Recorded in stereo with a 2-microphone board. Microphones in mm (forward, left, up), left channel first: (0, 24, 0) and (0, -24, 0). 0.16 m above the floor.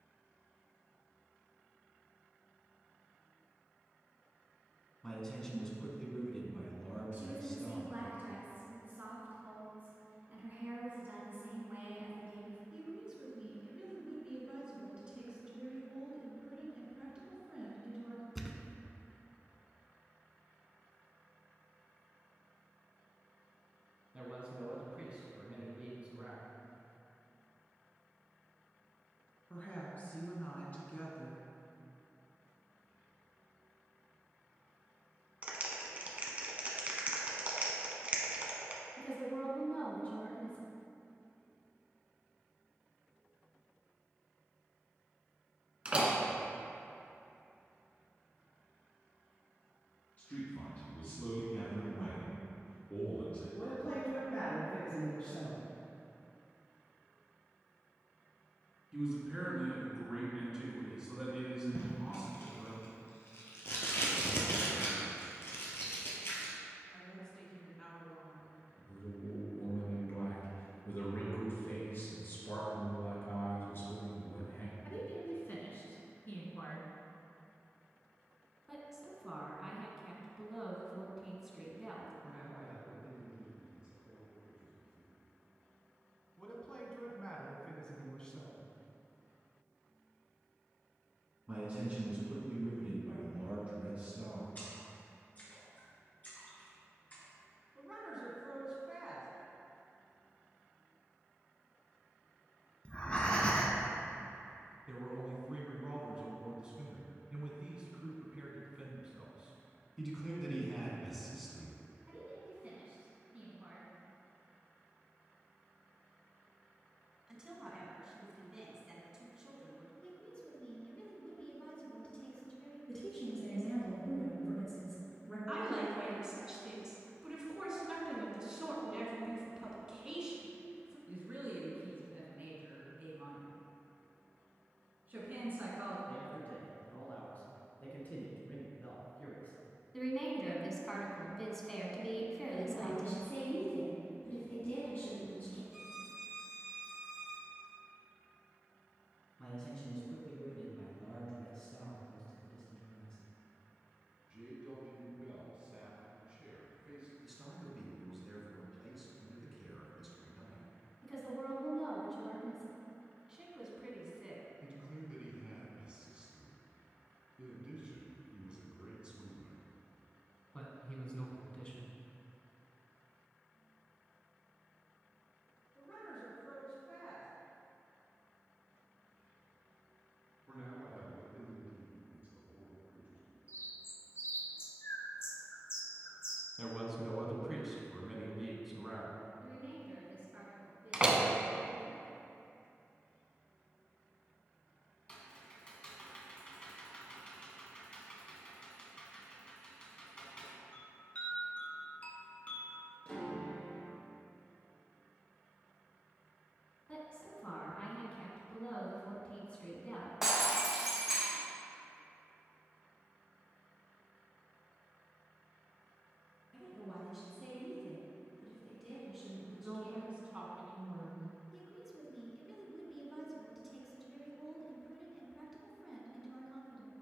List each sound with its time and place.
5.0 s a man speaking: 10° left (ahead or behind), 1.2 m
7.1 s a woman speaking: 45° right (ahead or behind), 1.8 m
12.7 s a woman speaking: 20° right (ahead or behind), 1.8 m
18.4 s a thud: centre (ahead or behind), 0.5 m
24.1 s a man speaking: 25° right (ahead or behind), 1.1 m
29.5 s a woman speaking: 30° left (ahead or behind), 1.4 m
35.4 s a clap: 30° right (ahead or behind), 0.9 m
39.0 s a woman speaking: 30° left (ahead or behind), 1.8 m
45.9 s a door slam: 25° right (ahead or behind), 1.1 m
50.2 s a man speaking: 35° left (ahead or behind), 1.8 m
53.5 s a man speaking: 40° left (ahead or behind), 2 m
58.9 s a man speaking: 15° right (ahead or behind), 2.0 m
61.8 s tape being pulled: 55° left (ahead or behind), 1.4 m
66.9 s a woman speaking: 15° left (ahead or behind), 1.7 m
68.8 s a man speaking: 50° left (ahead or behind), 2.0 m
74.8 s a woman speaking: 45° left (ahead or behind), 1.5 m
78.7 s a woman speaking: 5° right (ahead or behind), 1.3 m
82.2 s a man speaking: 25° right (ahead or behind), 1.6 m
86.4 s a man speaking: 20° left (ahead or behind), 1.0 m
91.5 s a man speaking: 35° right (ahead or behind), 1.6 m
94.5 s a splash: 35° left (ahead or behind), 2.0 m
97.8 s a woman speaking: 15° right (ahead or behind), 1.1 m
102.8 s breathing: 25° left (ahead or behind), 0.7 m
104.9 s a man speaking: 25° right (ahead or behind), 1.1 m
110.0 s a man speaking: centre (ahead or behind), 1.6 m
112.1 s a woman speaking: 35° right (ahead or behind), 1.6 m
117.3 s a woman speaking: 15° right (ahead or behind), 1.4 m
120.0 s a woman speaking: 25° left (ahead or behind), 1.3 m
122.9 s a woman speaking: 10° left (ahead or behind), 1.7 m
125.5 s a woman speaking: 15° right (ahead or behind), 1.6 m
131.1 s a woman speaking: 40° right (ahead or behind), 1.6 m
136.1 s a man speaking: 35° left (ahead or behind), 1.4 m
139.9 s a woman speaking: 5° left (ahead or behind), 1.1 m
142.5 s a woman speaking: 45° left (ahead or behind), 2.0 m
145.7 s a violin: 10° right (ahead or behind), 1.2 m
149.4 s a man speaking: 20° left (ahead or behind), 1.3 m
154.3 s a man speaking: 25° right (ahead or behind), 1.4 m
157.2 s a man speaking: 5° right (ahead or behind), 1.7 m
161.0 s a woman speaking: 5° left (ahead or behind), 1.2 m
163.3 s a woman speaking: 15° right (ahead or behind), 1.0 m
164.6 s a man speaking: 25° right (ahead or behind), 1.2 m
170.5 s a man speaking: 25° left (ahead or behind), 1.1 m
175.8 s a woman speaking: 30° left (ahead or behind), 1.6 m
180.5 s a man speaking: 40° right (ahead or behind), 1.7 m
183.5 s a bird: 60° left (ahead or behind), 0.7 m
186.6 s a man speaking: 5° right (ahead or behind), 1.0 m
189.4 s a woman speaking: 45° right (ahead or behind), 2.0 m
190.9 s a door slam: 20° right (ahead or behind), 0.7 m
195.1 s typing on a keyboard: 20° left (ahead or behind), 1.3 m
200.7 s a chime: 35° left (ahead or behind), 1.2 m
203.1 s a piano: 30° left (ahead or behind), 2 m
206.9 s a woman speaking: 30° left (ahead or behind), 1.6 m
210.2 s breaking glass: 5° right (ahead or behind), 1.8 m
216.5 s a woman speaking: centre (ahead or behind), 1.6 m
219.5 s a woman speaking: 30° right (ahead or behind), 1.3 m
221.5 s a woman speaking: 5° right (ahead or behind), 1.3 m